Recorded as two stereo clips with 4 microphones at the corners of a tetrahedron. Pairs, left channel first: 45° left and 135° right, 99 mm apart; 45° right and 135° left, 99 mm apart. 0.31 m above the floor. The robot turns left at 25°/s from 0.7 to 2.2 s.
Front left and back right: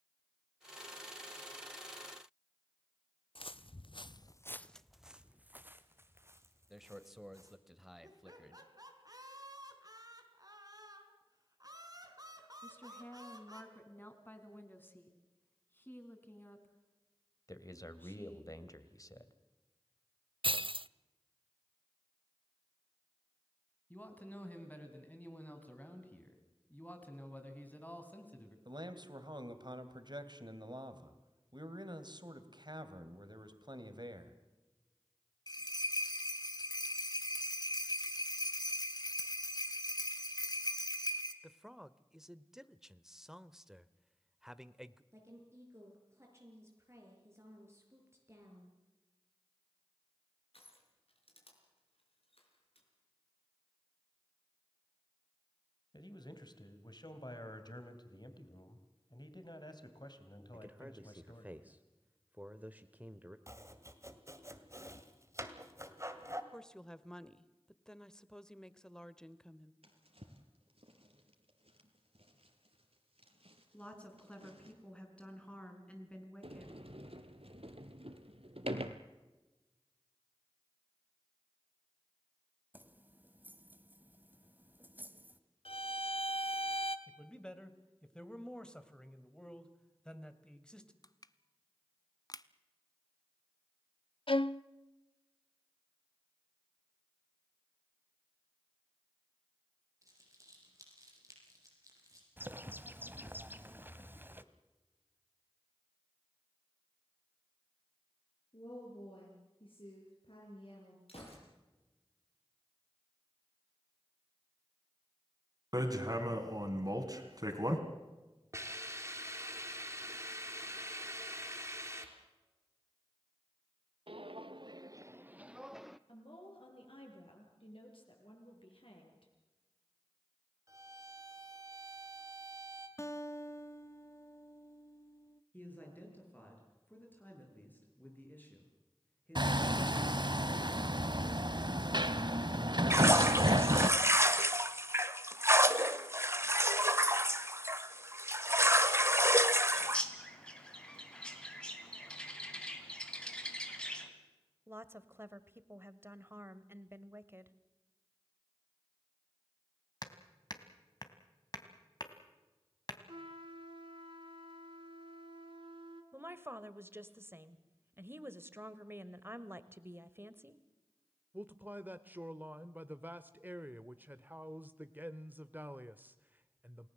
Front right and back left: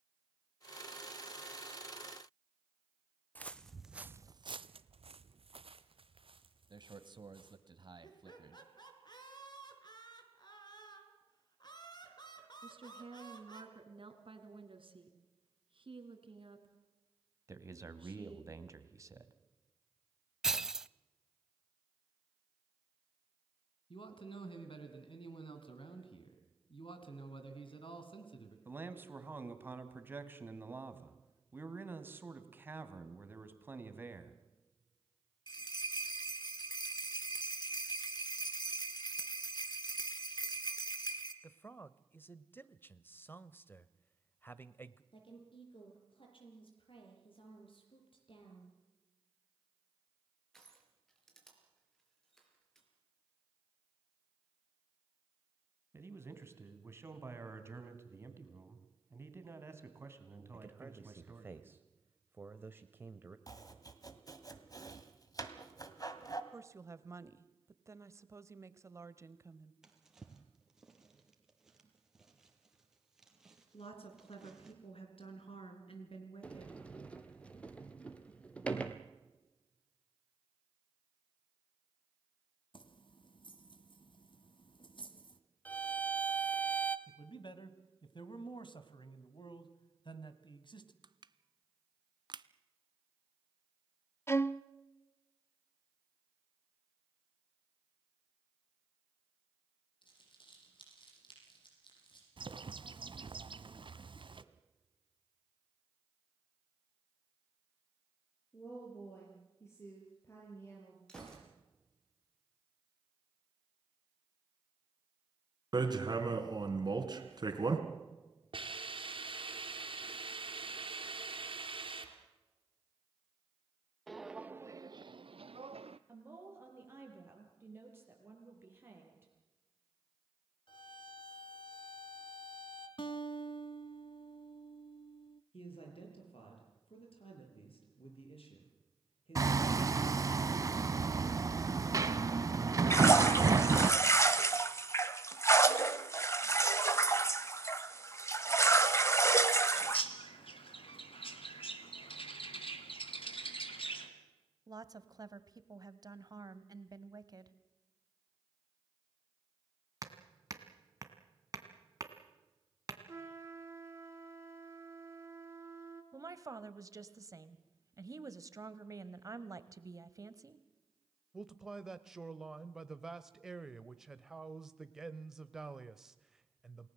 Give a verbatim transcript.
Their short swords lifted high flickered. Mister Hale and Margaret knelt by the window seat, he looking up. There is a real she... danger, he said. You ought to know him better than anyone else around here. You ought to know whether he's at all sensitive. The lamps were hung upon a projection in the lava. We were in a sort of cavern where there was plenty of air. The frog is a diligent songster, having a... Like an eagle clutching his prey, his arms swooped down. That he was interested was shown by our adjournment to the empty room, and he did not ask a question until I, I finished my story. Her face, for though she came directly... Of course you'll have money, but then I suppose he makes a large income himself. Lots of clever people have done harm and been wicked. It would be better if there were more suffering in the world than that the existence... Whoa, boy, he soothed, patting the animal. Sledgehammer on mulch, take one. A mole on the eyebrow denotes that one will be hanged. He is identified, for the time at least, with the issue. His Lots of clever people have done harm and been wicked. Well, my father was just the same, and he was a stronger man than I'm like to be, I fancy. Multiply that shoreline by the vast area which had housed the Gens of Dalius, and the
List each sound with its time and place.
3.4 s footsteps: 30° left, 0.9 m; by 7.6 s 165° left, 2.5 m
6.7 s a man speaking: 140° left, 1.3 m
8.0 s laughter: 85° right, 5 m
12.6 s a woman speaking: 115° left, 3 m
17.5 s a man speaking: 90° left, 1.7 m
20.4 s breaking glass: 140° right, 0.5 m
23.9 s a man speaking: 25° right, 3 m
28.6 s a man speaking: 160° right, 2 m
35.5 s a bell: straight ahead, 1.7 m
41.4 s a man speaking: 60° right, 0.9 m
45.1 s a woman speaking: 75° right, 7 m
50.5 s crushing: 40° left, 5.5 m
55.9 s a man speaking: 75° left, 2.5 m
60.5 s a man speaking: 170° left, 1.1 m
63.5 s chopping: 85° right, 2 m
66.5 s a woman speaking: 125° left, 1.1 m
69.8 s a drawer: 140° right, 3 m
73.7 s a woman speaking: 35° right, 5 m
76.4 s a sliding door: 120° right, 1.8 m
82.7 s keys jangling: 65° right, 1.6 m
85.7 s a violin: 30° left, 1.4 m
87.1 s a man speaking: 35° right, 1.9 m
91.0 s crushing: 95° left, 0.7 m
94.3 s a violin: 20° left, 0.6 m
100.0 s crumpling: 80° right, 8 m
102.4 s a bird: 155° left, 1.2 m
108.5 s a woman speaking: 20° left, 5 m
111.1 s a gunshot: 40° left, 7 m
115.7 s hammering: straight behind, 3 m
118.5 s a hiss: 165° left, 3.5 m
124.1 s footsteps: 130° right, 0.7 m; by 126.0 s 135° left, 1.0 m
126.1 s a woman speaking: 70° left, 7 m
130.7 s a violin: 80° right, 3 m
133.0 s a guitar: 15° right, 0.7 m
135.5 s a man speaking: 25° right, 7 m
139.3 s hammering: 175° right, 0.9 m
142.9 s a splash: 90° right, 1.1 m
149.7 s a bird: 35° right, 3 m
154.7 s a woman speaking: 165° left, 1.3 m
160.0 s hammering: 85° left, 2 m
163.1 s a trumpet: 165° right, 2.5 m
166.1 s a woman speaking: 170° left, 1.1 m
171.3 s a man speaking: 155° right, 0.9 m